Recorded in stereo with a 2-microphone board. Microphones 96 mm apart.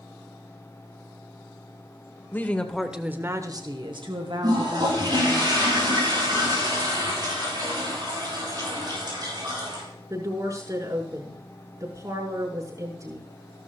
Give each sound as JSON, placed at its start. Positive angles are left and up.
{"t": 2.3, "sound": "a woman speaking", "side_deg": 20, "distance_m": 1.5}
{"t": 4.4, "sound": "a toilet flushing", "side_deg": -50, "distance_m": 6.5}
{"t": 10.1, "sound": "a woman speaking", "side_deg": -40, "distance_m": 5.5}